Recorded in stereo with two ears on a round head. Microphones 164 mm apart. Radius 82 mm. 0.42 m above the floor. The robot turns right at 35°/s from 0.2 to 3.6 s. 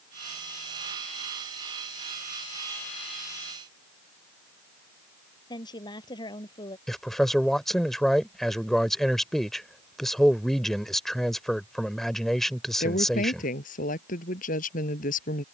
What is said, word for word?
Then she laughed at her own foolish. If Professor Watson is right as regards inner speech, this whole region is transferred from imagination to sensation. There were paintings selected with judgment and discrimination.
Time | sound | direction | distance
5.5 | a woman speaking | 25° left (ahead or behind) | ?
6.9 | a man speaking | centre (ahead or behind) | ?
12.8 | a woman speaking | 45° left (ahead or behind) | ?